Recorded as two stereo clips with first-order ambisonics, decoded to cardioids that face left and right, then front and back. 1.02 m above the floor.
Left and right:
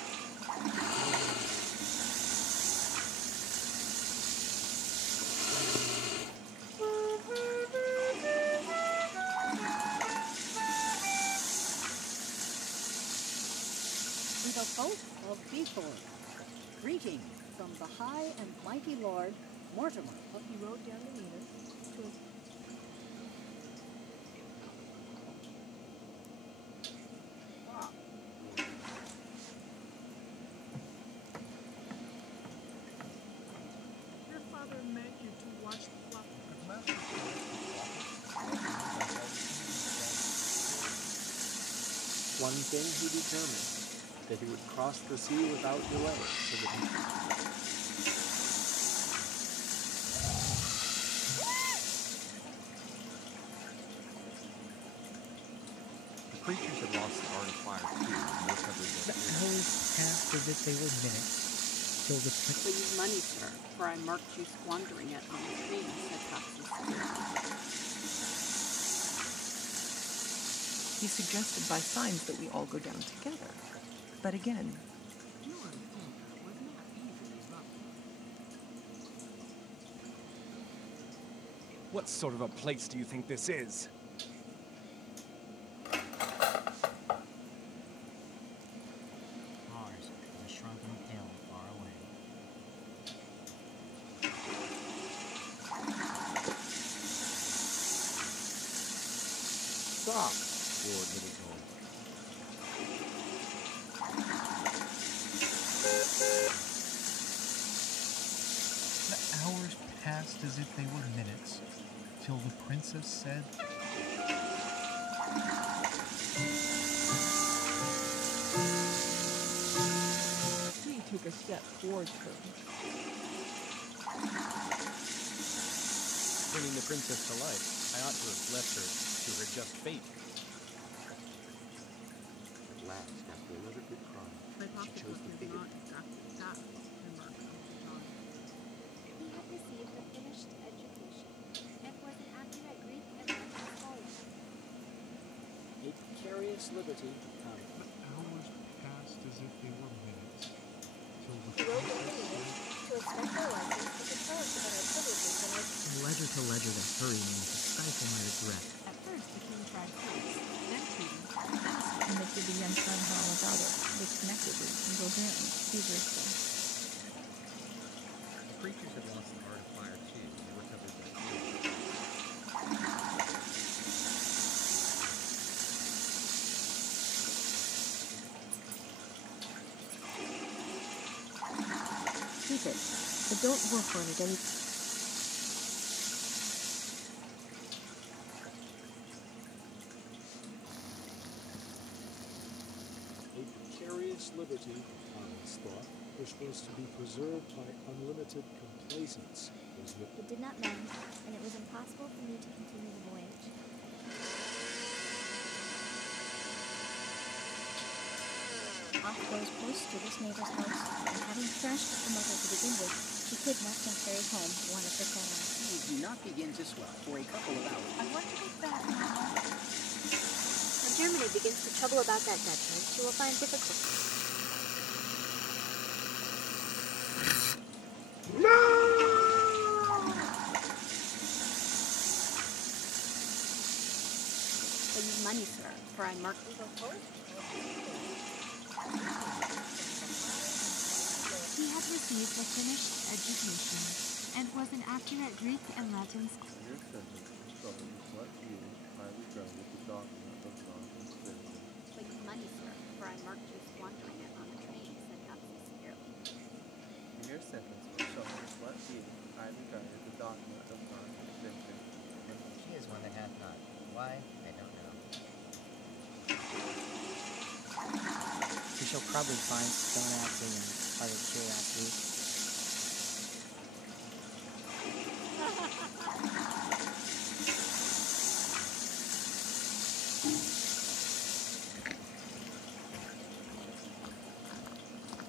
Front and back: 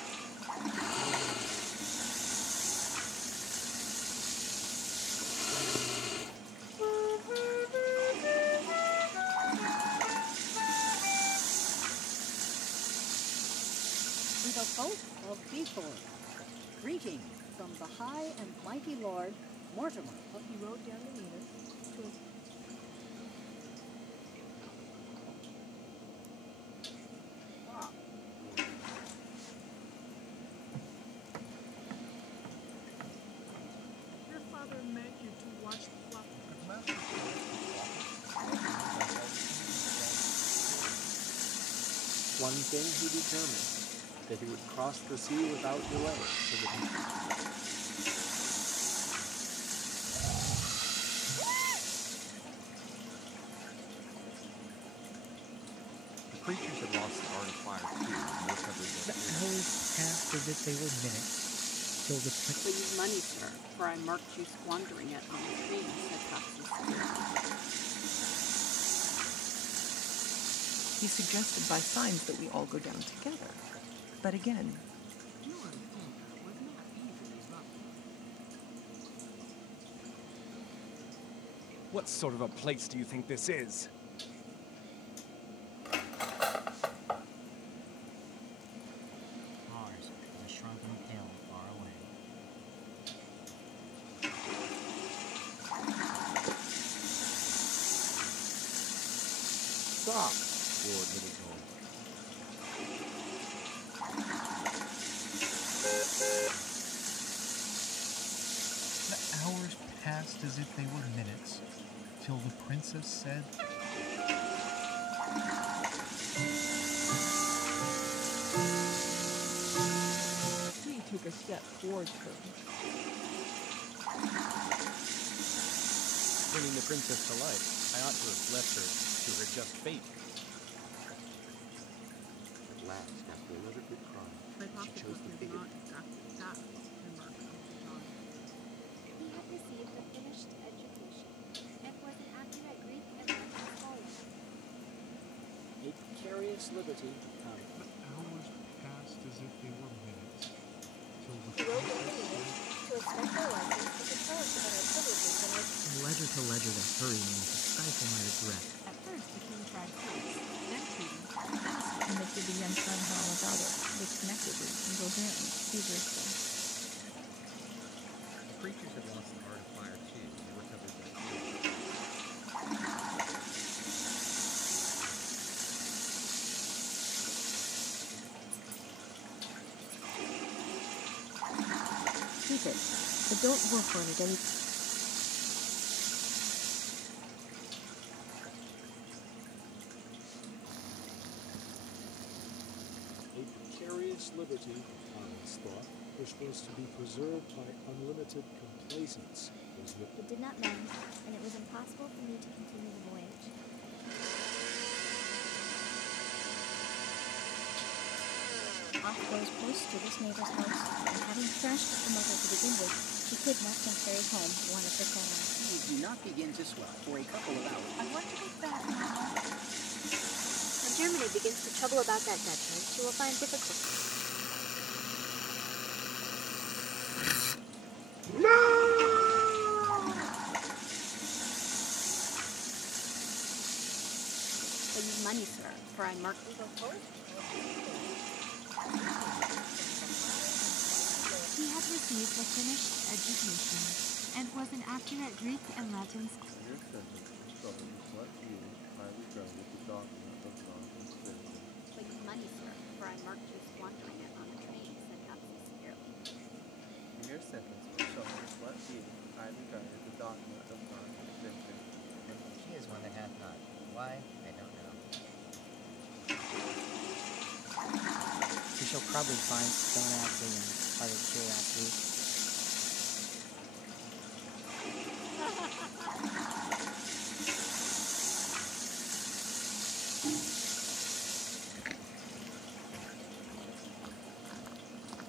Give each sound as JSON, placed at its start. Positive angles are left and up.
{"t": 0.7, "sound": "snoring", "azimuth_deg": 65}
{"t": 6.8, "sound": "a flute", "azimuth_deg": -20}
{"t": 14.4, "sound": "a woman speaking", "azimuth_deg": -95}
{"t": 20.5, "sound": "a woman speaking", "azimuth_deg": -100}
{"t": 27.7, "sound": "a man speaking", "azimuth_deg": 80}
{"t": 30.7, "sound": "footsteps", "azimuth_deg": 180}
{"t": 34.3, "sound": "a woman speaking", "azimuth_deg": 50}
{"t": 36.3, "sound": "a man speaking", "azimuth_deg": 140}
{"t": 42.4, "sound": "a man speaking", "azimuth_deg": -115}
{"t": 45.8, "sound": "a whoosh", "azimuth_deg": 160}
{"t": 51.4, "sound": "a baby crying", "azimuth_deg": 175}
{"t": 56.3, "sound": "a man speaking", "azimuth_deg": -95}
{"t": 59.0, "sound": "a man speaking", "azimuth_deg": 105}
{"t": 62.6, "sound": "a woman speaking", "azimuth_deg": 35}
{"t": 71.0, "sound": "a woman speaking", "azimuth_deg": 20}
{"t": 75.4, "sound": "a woman speaking", "azimuth_deg": -150}
{"t": 81.9, "sound": "a man speaking", "azimuth_deg": -20}
{"t": 85.8, "sound": "cutlery clinking", "azimuth_deg": 85}
{"t": 89.7, "sound": "a man speaking", "azimuth_deg": 160}
{"t": 96.5, "sound": "a snare drum", "azimuth_deg": -155}
{"t": 100.1, "sound": "a man speaking", "azimuth_deg": 130}
{"t": 105.8, "sound": "a car horn", "azimuth_deg": 80}
{"t": 109.1, "sound": "a man speaking", "azimuth_deg": 40}
{"t": 113.6, "sound": "a trumpet", "azimuth_deg": 150}
{"t": 116.0, "sound": "ticking", "azimuth_deg": 160}
{"t": 120.8, "sound": "a woman speaking", "azimuth_deg": -60}
{"t": 126.5, "sound": "a man speaking", "azimuth_deg": 150}
{"t": 132.7, "sound": "a man speaking", "azimuth_deg": -175}
{"t": 134.6, "sound": "a woman speaking", "azimuth_deg": 105}
{"t": 139.2, "sound": "a woman speaking", "azimuth_deg": 160}
{"t": 145.8, "sound": "a man speaking", "azimuth_deg": 135}
{"t": 147.8, "sound": "a man speaking", "azimuth_deg": 80}
{"t": 151.6, "sound": "a woman speaking", "azimuth_deg": 50}
{"t": 155.8, "sound": "a man speaking", "azimuth_deg": 85}
{"t": 158.9, "sound": "a woman speaking", "azimuth_deg": 90}
{"t": 162.1, "sound": "a woman speaking", "azimuth_deg": -65}
{"t": 168.5, "sound": "a man speaking", "azimuth_deg": 55}
{"t": 178.5, "sound": "keys jangling", "azimuth_deg": -110}
{"t": 182.5, "sound": "a woman speaking", "azimuth_deg": 35}
{"t": 190.7, "sound": "boiling", "azimuth_deg": 175}
{"t": 193.3, "sound": "a man speaking", "azimuth_deg": 30}
{"t": 200.2, "sound": "a woman speaking", "azimuth_deg": -20}
{"t": 204.0, "sound": "a blender", "azimuth_deg": 180}
{"t": 209.0, "sound": "a woman speaking", "azimuth_deg": 0}
{"t": 215.6, "sound": "a man speaking", "azimuth_deg": 160}
{"t": 218.0, "sound": "a woman speaking", "azimuth_deg": 125}
{"t": 220.8, "sound": "a woman speaking", "azimuth_deg": -130}
{"t": 223.8, "sound": "a buzzer", "azimuth_deg": 65}
{"t": 228.3, "sound": "a scream", "azimuth_deg": 125}
{"t": 234.9, "sound": "a woman speaking", "azimuth_deg": 35}
{"t": 236.4, "sound": "a woman speaking", "azimuth_deg": -170}
{"t": 241.6, "sound": "a woman speaking", "azimuth_deg": 95}
{"t": 246.6, "sound": "a man speaking", "azimuth_deg": -25}
{"t": 252.0, "sound": "a woman speaking", "azimuth_deg": 15}
{"t": 257.2, "sound": "a man speaking", "azimuth_deg": -125}
{"t": 262.6, "sound": "a man speaking", "azimuth_deg": 110}
{"t": 268.8, "sound": "a man speaking", "azimuth_deg": -65}
{"t": 275.4, "sound": "laughter", "azimuth_deg": -70}
{"t": 280.2, "sound": "hammering", "azimuth_deg": 110}
{"t": 281.8, "sound": "footsteps", "azimuth_deg": 70}